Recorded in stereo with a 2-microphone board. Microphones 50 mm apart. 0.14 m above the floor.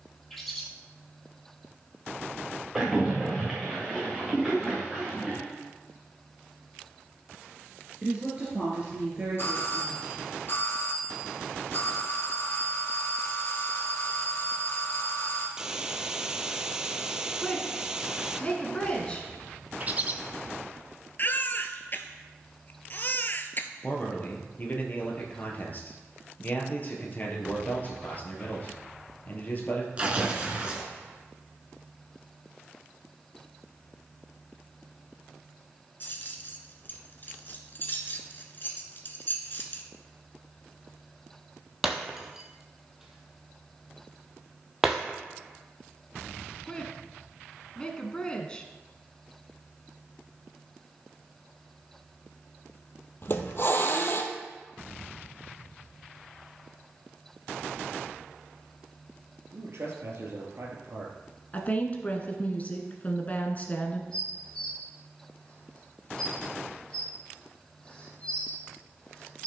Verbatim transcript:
It is looked upon as being very good. Quick! Make a bridge! Formerly, even in the Olympic contest, the athletes who contended wore belts across their middles, and it is but a... Quick! Make a bridge! Trespassers in a private park. A faint breath of music from the bandstand.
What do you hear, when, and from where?
0.3 s a bird: 5° left (ahead or behind), 2 m
2.8 s a splash: 10° right (ahead or behind), 3.5 m
8.0 s a woman speaking: 25° right (ahead or behind), 2.5 m
9.4 s a doorbell: 50° left (ahead or behind), 3 m
15.6 s a hiss: 15° right (ahead or behind), 0.6 m
17.4 s a woman speaking: 25° left (ahead or behind), 1.7 m
19.8 s a bird: 30° right (ahead or behind), 0.9 m
21.2 s a baby crying: 40° left (ahead or behind), 0.8 m
23.8 s a man speaking: 35° left (ahead or behind), 2.5 m
30.0 s tearing paper: 25° right (ahead or behind), 1.7 m
36.0 s keys jangling: 45° left (ahead or behind), 1.2 m
41.8 s breaking glass: 5° right (ahead or behind), 1.4 m
46.6 s a woman speaking: 20° left (ahead or behind), 1.0 m
53.2 s a hiss: 50° left (ahead or behind), 1.1 m
59.5 s a man speaking: 60° right (ahead or behind), 2.5 m
61.5 s a woman speaking: 35° left (ahead or behind), 1.4 m
64.1 s dishes clattering: 20° left (ahead or behind), 4.5 m